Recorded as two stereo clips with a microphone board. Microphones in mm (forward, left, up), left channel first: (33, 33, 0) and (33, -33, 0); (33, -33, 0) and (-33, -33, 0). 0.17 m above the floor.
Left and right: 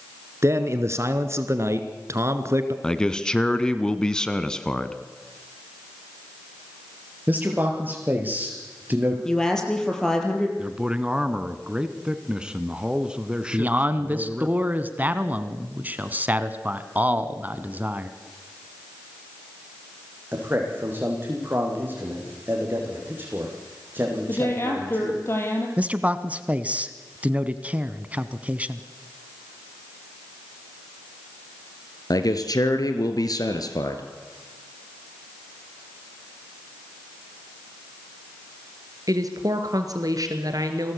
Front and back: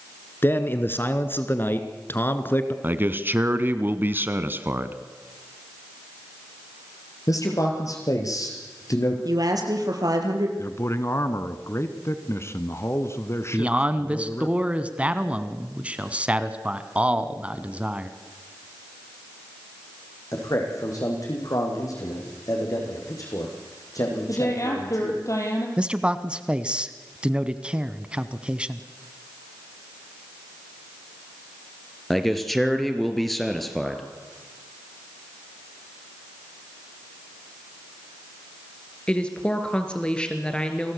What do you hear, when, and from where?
0.4 s a man speaking: 50° right, 1.9 m
2.8 s a man speaking: 155° left, 1.3 m
7.3 s a man speaking: 25° right, 4 m
9.2 s a woman speaking: 170° left, 4 m
10.6 s a man speaking: 20° right, 1.6 m
13.5 s a man speaking: 130° right, 1.4 m
20.3 s a man speaking: 30° right, 7.5 m
24.3 s a woman speaking: 40° left, 5.5 m
25.8 s a man speaking: 130° right, 1.1 m
32.1 s a man speaking: 90° left, 2.5 m
39.1 s a woman speaking: 75° right, 3 m